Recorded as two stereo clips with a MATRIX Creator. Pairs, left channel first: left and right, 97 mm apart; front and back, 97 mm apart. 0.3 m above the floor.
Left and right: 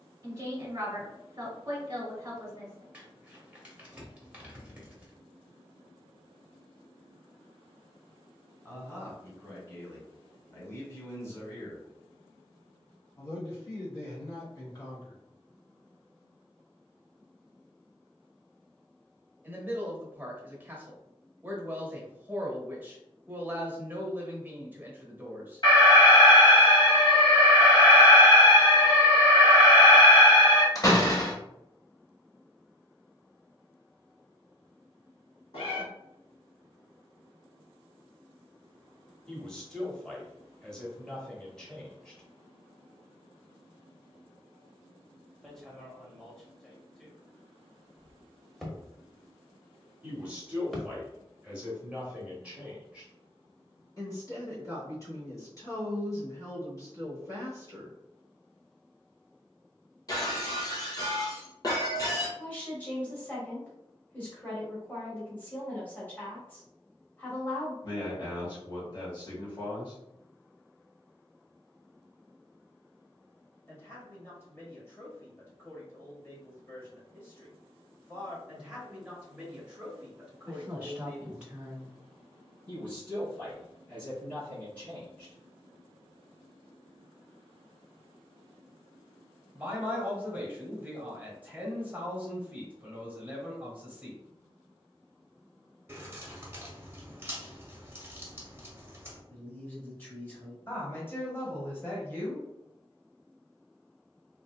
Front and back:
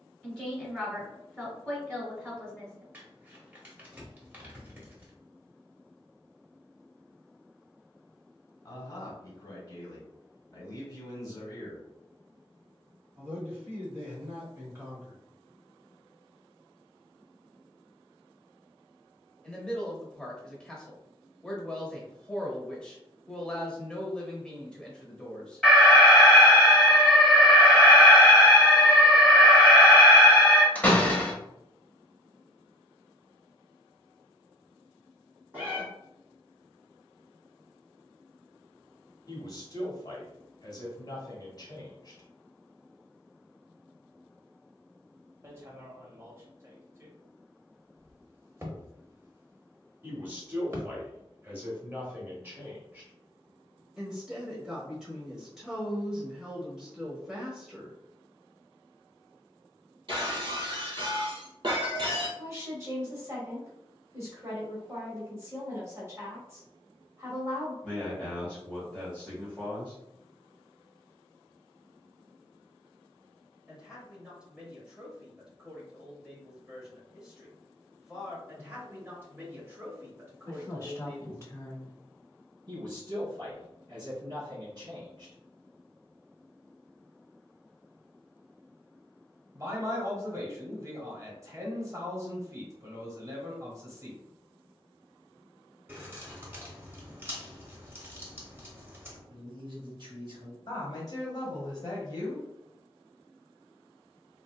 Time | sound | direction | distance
0.2 | a woman speaking | 75° right | 1.2 m
2.9 | crumpling | 140° right | 1.0 m
8.7 | a man speaking | 35° left | 1.4 m
13.2 | a man speaking | 125° left | 2.0 m
19.4 | a man speaking | 65° right | 0.9 m
25.6 | an alarm | 90° left | 1.9 m
30.8 | a door slam | 65° left | 0.9 m
35.5 | a cat meowing | 110° left | 1.5 m
39.3 | a man speaking | 10° left | 1.1 m
45.4 | hammering | 170° left | 0.8 m
50.0 | a man speaking | 150° right | 0.9 m
54.0 | a woman speaking | 100° left | 1.2 m
60.1 | breaking glass | 140° left | 1.3 m
62.4 | a woman speaking | 145° left | 1.2 m
67.8 | a man speaking | 90° left | 1.8 m
73.7 | a man speaking | 110° left | 1.3 m
78.5 | a man speaking | 155° right | 0.9 m
80.5 | a woman speaking | 20° right | 0.9 m
82.7 | a man speaking | 155° left | 1.9 m
89.5 | a man speaking | 155° right | 1.1 m
95.9 | keys jangling | 135° right | 0.8 m
99.3 | a man speaking | 155° left | 1.8 m
100.7 | a woman speaking | 25° left | 1.3 m